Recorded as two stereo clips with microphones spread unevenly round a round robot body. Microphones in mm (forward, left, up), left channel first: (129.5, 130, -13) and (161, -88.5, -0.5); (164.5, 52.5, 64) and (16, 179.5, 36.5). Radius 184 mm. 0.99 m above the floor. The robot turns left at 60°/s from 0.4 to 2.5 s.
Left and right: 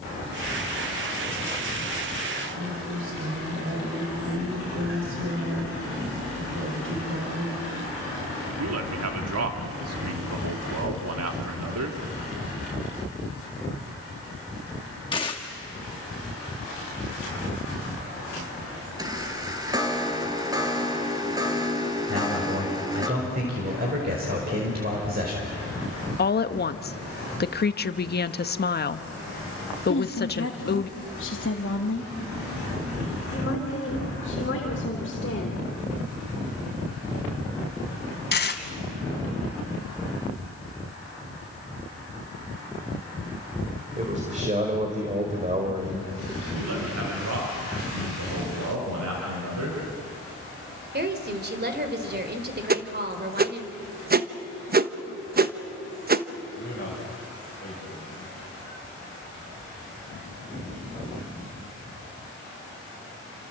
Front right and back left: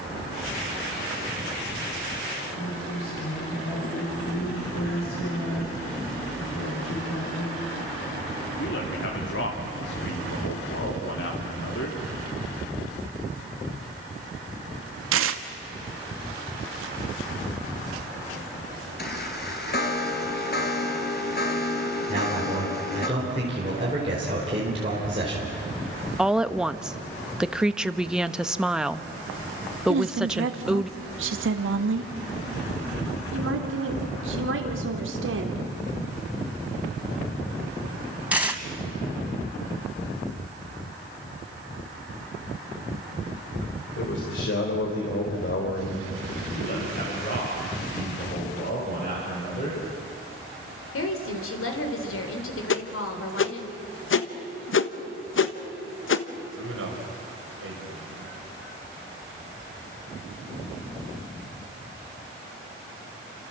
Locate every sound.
2.5 s a woman speaking: 60° right, 5 m
8.6 s a man speaking: 90° right, 2.5 m
15.1 s tearing paper: 175° left, 0.8 m
19.0 s a chime: 10° right, 3.5 m
22.1 s a man speaking: 150° right, 4.5 m
26.2 s a woman speaking: 55° left, 1.3 m
29.9 s a woman speaking: 155° left, 1.3 m
33.3 s a woman speaking: 155° left, 3 m
38.3 s tearing paper: 55° left, 3 m
44.0 s a man speaking: 25° right, 4 m
46.5 s a man speaking: 105° right, 4.5 m
50.9 s a woman speaking: 40° right, 3.5 m
52.7 s a whoosh: 35° right, 1.2 m
56.5 s a man speaking: 165° left, 5 m